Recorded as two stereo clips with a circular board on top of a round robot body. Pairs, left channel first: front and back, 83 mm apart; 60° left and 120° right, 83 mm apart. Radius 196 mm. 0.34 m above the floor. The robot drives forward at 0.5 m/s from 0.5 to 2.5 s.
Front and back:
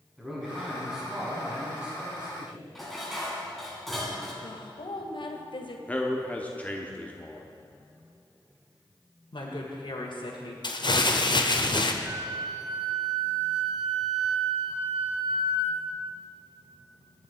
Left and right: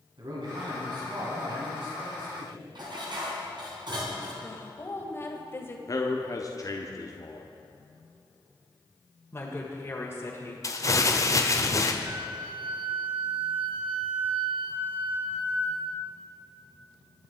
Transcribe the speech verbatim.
The room behind was small and the whole metaphysics. Who has changed his mind? My good Harry said he.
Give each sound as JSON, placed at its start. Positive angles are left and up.
{"t": 0.2, "sound": "a man speaking", "azimuth_deg": -95, "distance_m": 5.5}
{"t": 2.8, "sound": "dishes clattering", "azimuth_deg": -90, "distance_m": 3.5}
{"t": 4.4, "sound": "a woman speaking", "azimuth_deg": 0, "distance_m": 2.5}
{"t": 5.9, "sound": "a man speaking", "azimuth_deg": 65, "distance_m": 1.4}
{"t": 9.3, "sound": "a woman speaking", "azimuth_deg": 0, "distance_m": 2.0}
{"t": 10.6, "sound": "crumpling", "azimuth_deg": 15, "distance_m": 1.5}
{"t": 12.0, "sound": "a flute", "azimuth_deg": -140, "distance_m": 2.0}